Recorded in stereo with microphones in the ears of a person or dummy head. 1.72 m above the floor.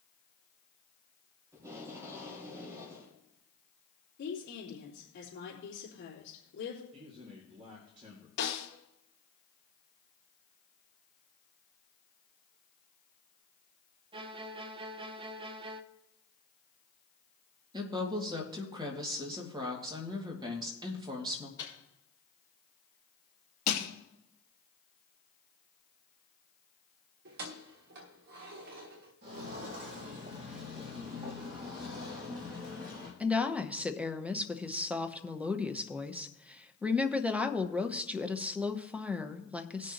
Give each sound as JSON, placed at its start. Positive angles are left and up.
{"t": 1.5, "sound": "tape being pulled", "side_deg": -15, "distance_m": 5.5}
{"t": 4.2, "sound": "a woman speaking", "side_deg": 60, "distance_m": 3.5}
{"t": 6.9, "sound": "a man speaking", "side_deg": -35, "distance_m": 2.0}
{"t": 8.4, "sound": "a snare drum", "side_deg": 55, "distance_m": 3.5}
{"t": 14.1, "sound": "a violin", "side_deg": -30, "distance_m": 0.6}
{"t": 17.7, "sound": "a woman speaking", "side_deg": -30, "distance_m": 2.0}
{"t": 21.6, "sound": "a microwave", "side_deg": 20, "distance_m": 5.5}
{"t": 23.7, "sound": "crushing", "side_deg": 45, "distance_m": 3.0}
{"t": 27.2, "sound": "keys jangling", "side_deg": -55, "distance_m": 1.4}
{"t": 29.2, "sound": "footsteps", "side_deg": -50, "distance_m": 3.5}
{"t": 33.2, "sound": "a woman speaking", "side_deg": -10, "distance_m": 0.8}